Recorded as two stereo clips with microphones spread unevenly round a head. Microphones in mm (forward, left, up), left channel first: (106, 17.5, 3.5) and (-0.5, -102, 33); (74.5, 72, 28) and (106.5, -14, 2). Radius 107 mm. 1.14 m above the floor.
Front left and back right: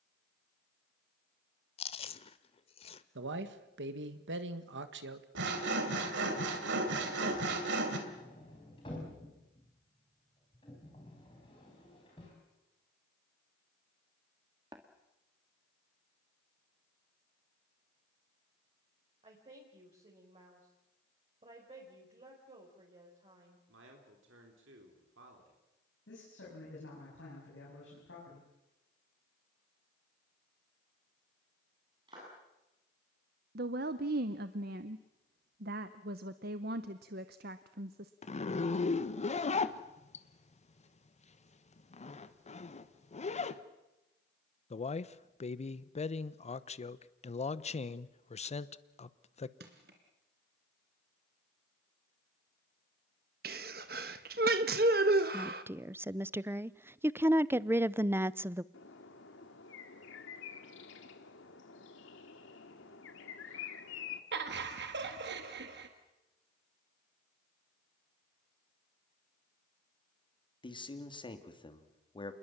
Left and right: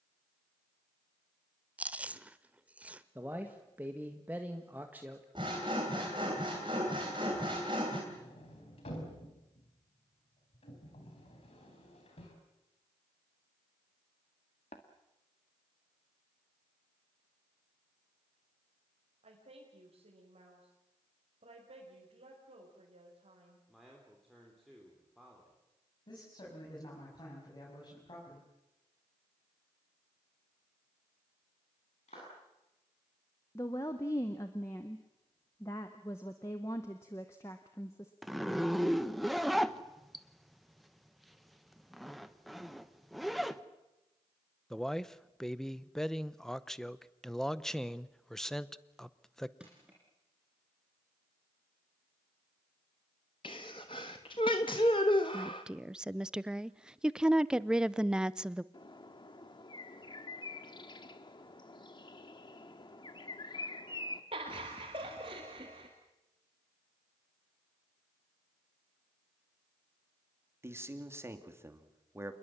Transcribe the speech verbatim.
The wife, baby, bedding, ox yoke. I thank you, Singing Mouse, but I beg you do not go for yet a time. My uncle turned to and followed. This certainly is not my plan for the abolition of property. The well-being of man. That was what they wanted to extract from society. The wife, baby, bedding, ox yoke, and log chain were sent up the... "My dear," said Mister Gray, "you cannot get rid of the gnats of the..." He soon sank with them, where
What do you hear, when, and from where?
1.8 s chewing: 20° left, 0.9 m
3.1 s a man speaking: 145° right, 1.6 m
5.3 s sawing: 140° right, 3 m
8.1 s a sliding door: 120° left, 4 m
14.7 s tapping: 155° left, 1.5 m
19.2 s a woman speaking: 80° right, 5 m
23.7 s a man speaking: 160° right, 3.5 m
26.1 s a man speaking: 80° left, 6.5 m
32.1 s a clap: 160° left, 8 m
33.5 s a woman speaking: 170° right, 0.7 m
38.2 s a zipper: 15° left, 1.3 m
44.7 s a man speaking: 15° left, 0.9 m
49.6 s crushing: 160° right, 3 m
53.4 s a sneeze: straight behind, 1.0 m
55.3 s a woman speaking: 45° right, 0.6 m
58.7 s a bird: 80° left, 1.6 m
64.3 s laughter: 120° right, 1.8 m
70.6 s a man speaking: 10° right, 2.5 m